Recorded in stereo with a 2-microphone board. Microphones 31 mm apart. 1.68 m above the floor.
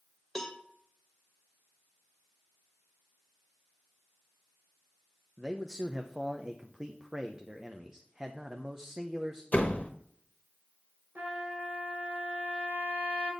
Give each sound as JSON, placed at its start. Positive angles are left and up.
{"t": 0.3, "sound": "a cowbell", "side_deg": 10, "distance_m": 0.9}
{"t": 5.4, "sound": "a man speaking", "side_deg": -20, "distance_m": 0.6}
{"t": 9.5, "sound": "a door slam", "side_deg": 45, "distance_m": 1.1}
{"t": 11.2, "sound": "a trumpet", "side_deg": -65, "distance_m": 3.5}